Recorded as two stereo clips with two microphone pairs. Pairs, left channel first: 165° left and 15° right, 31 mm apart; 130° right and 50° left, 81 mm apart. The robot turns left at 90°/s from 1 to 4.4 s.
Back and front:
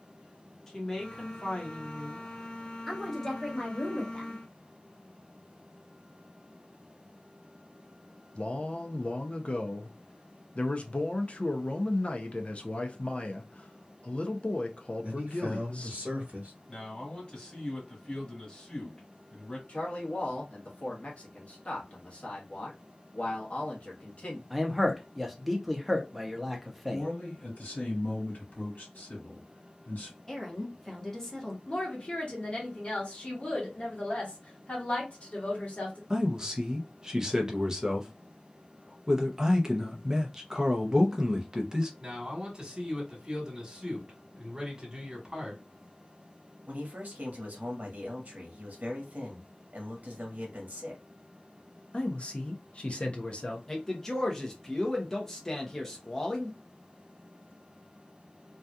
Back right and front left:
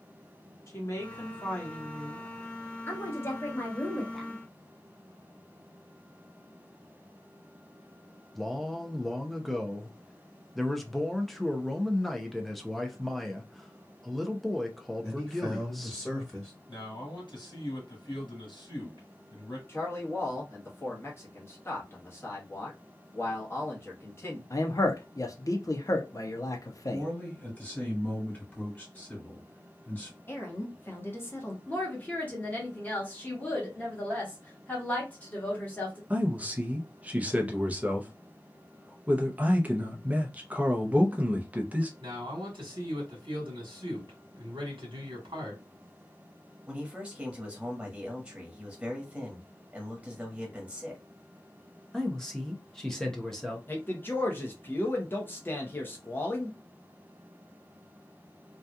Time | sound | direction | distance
0.7 | a woman speaking | 135° right | 1.1 m
2.9 | a woman speaking | 95° right | 0.9 m
8.3 | a man speaking | 145° left | 0.6 m
15.0 | a man speaking | 30° right | 1.1 m
16.7 | a man speaking | 135° right | 1.6 m
19.7 | a man speaking | straight behind | 1.1 m
24.5 | a man speaking | 105° right | 0.6 m
26.9 | a man speaking | 160° left | 1.8 m
30.3 | a woman speaking | 135° right | 1.0 m
31.7 | a woman speaking | 170° left | 1.3 m
36.1 | a man speaking | 15° left | 0.6 m
42.0 | a man speaking | 55° left | 1.2 m
46.7 | a man speaking | 25° right | 1.3 m
51.9 | a man speaking | 150° left | 0.7 m
53.7 | a man speaking | 135° right | 0.7 m